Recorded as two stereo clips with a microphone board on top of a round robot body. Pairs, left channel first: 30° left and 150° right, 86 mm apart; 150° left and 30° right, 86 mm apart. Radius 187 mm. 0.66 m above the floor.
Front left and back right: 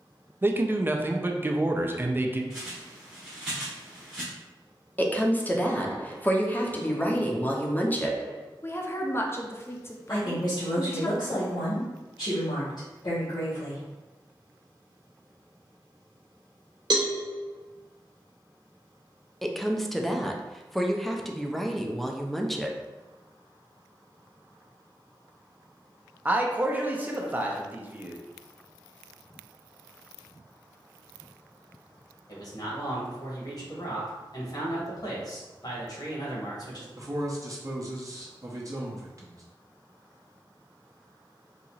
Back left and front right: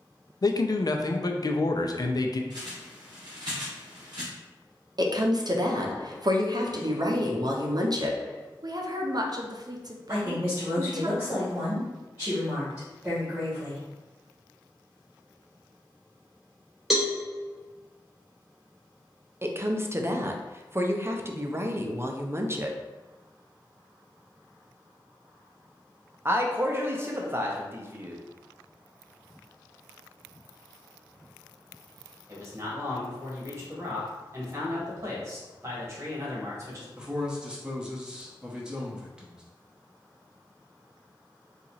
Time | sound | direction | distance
0.4 | a man speaking | 155° left | 0.6 m
2.5 | a bird | 75° right | 0.9 m
5.0 | a woman speaking | 35° right | 0.8 m
8.6 | a woman speaking | 25° right | 0.8 m
10.1 | a woman speaking | 30° left | 1.9 m
16.9 | a cowbell | 120° right | 0.6 m
19.4 | a woman speaking | 60° right | 0.7 m
26.2 | a man speaking | 85° right | 0.7 m
32.3 | a man speaking | 15° left | 1.8 m
37.0 | a man speaking | 110° right | 1.0 m